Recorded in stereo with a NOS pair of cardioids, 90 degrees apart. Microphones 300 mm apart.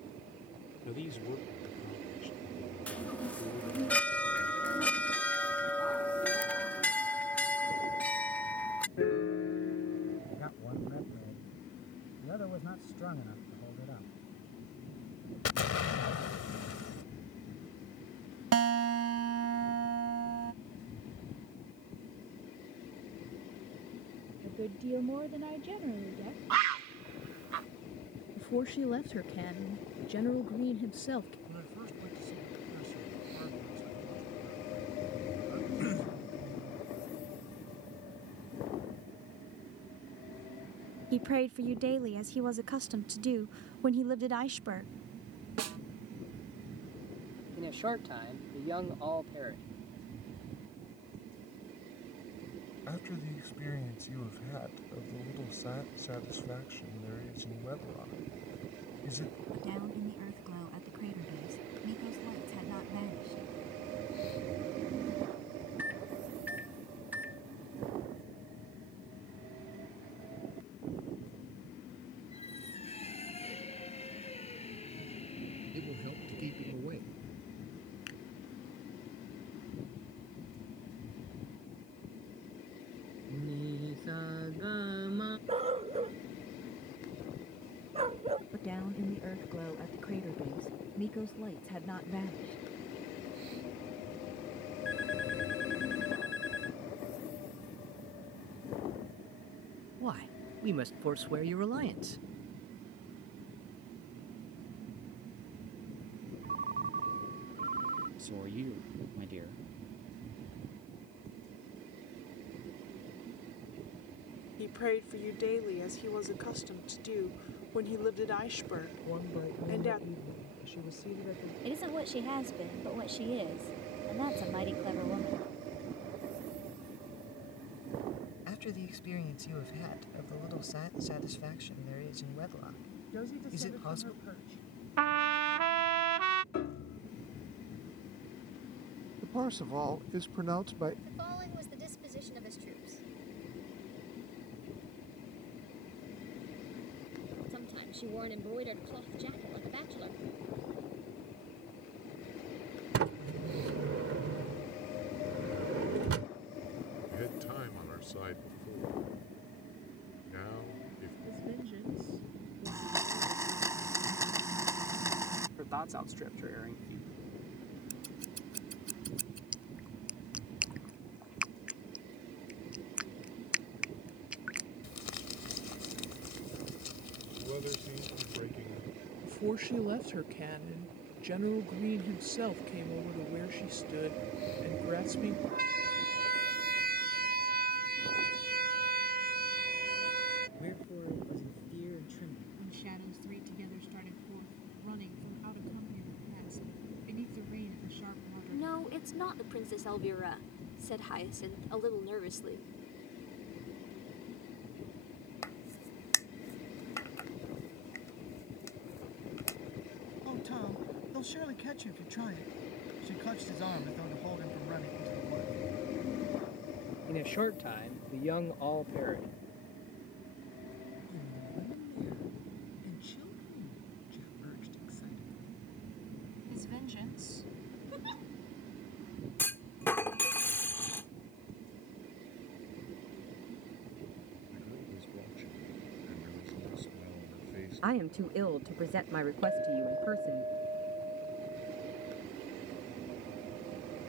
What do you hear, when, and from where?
0.8 s a man speaking: 25° left
2.9 s a chime: 5° left
9.0 s a piano: 50° left
10.3 s a man speaking: 45° left
15.4 s an explosion: 55° left
18.5 s a guitar: 55° right
24.4 s a woman speaking: 20° right
26.5 s a bird: 65° right
28.4 s a woman speaking: 40° left
31.5 s a man speaking: 60° right
35.8 s throat clearing: 40° left
41.1 s a woman speaking: 50° right
45.6 s a snare drum: 60° right
47.6 s a man speaking: 15° right
52.9 s a man speaking: 10° left
59.5 s a woman speaking: 60° right
65.8 s a microwave: 5° right
72.3 s a squeak: 20° left
75.7 s a man speaking: 30° right
78.1 s a finger snap: 50° left
83.3 s singing: 15° right
85.5 s a dog barking: 20° right
88.5 s a woman speaking: 5° left
94.8 s a phone ringing: 45° left
100.0 s a man speaking: 50° right
106.4 s a ringtone: 30° right
108.2 s a man speaking: 25° right
114.6 s a woman speaking: 50° left
119.0 s a woman speaking: 55° left
121.6 s a woman speaking: 20° right
128.5 s a man speaking: 65° left
133.1 s a woman speaking: 45° left
135.0 s a trumpet: 60° right
136.5 s a piano: 60° left
139.2 s a man speaking: 15° right
141.1 s a woman speaking: 35° right
147.5 s a woman speaking: 20° right
152.9 s a sliding door: 50° right
157.1 s a man speaking: 45° left
161.2 s a woman speaking: 45° right
162.7 s a blender: 10° right
165.6 s a man speaking: 10° right
167.9 s scissors: 50° right
169.5 s a splash: 5° right
174.8 s crumpling: 70° left
177.4 s a man speaking: 25° right
179.2 s a woman speaking: 30° right
185.5 s a siren: 30° right
190.6 s a man speaking: 25° left
192.6 s a woman speaking: 30° right
198.5 s a woman speaking: 60° left
205.4 s a crack: 10° left
210.2 s a man speaking: 45° left
217.1 s a man speaking: 25° left
221.1 s a woman speaking: 65° left
226.5 s a woman speaking: 55° right
227.9 s a giggle: 20° right
229.4 s a clunk: 5° left
234.5 s a man speaking: 35° right
237.8 s a woman speaking: 55° right
239.4 s a clink: 20° right